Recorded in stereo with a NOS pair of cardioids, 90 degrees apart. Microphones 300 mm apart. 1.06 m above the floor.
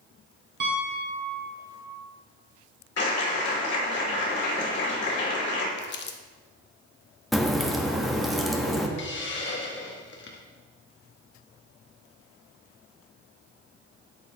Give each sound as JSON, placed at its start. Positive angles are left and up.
{"t": 0.6, "sound": "a piano", "azimuth_deg": -35, "distance_m": 1.8}
{"t": 3.0, "sound": "a clap", "azimuth_deg": 55, "distance_m": 2.5}
{"t": 5.8, "sound": "crumpling", "azimuth_deg": 40, "distance_m": 0.8}
{"t": 7.3, "sound": "a crack", "azimuth_deg": 0, "distance_m": 1.0}
{"t": 9.0, "sound": "a hiss", "azimuth_deg": 40, "distance_m": 1.2}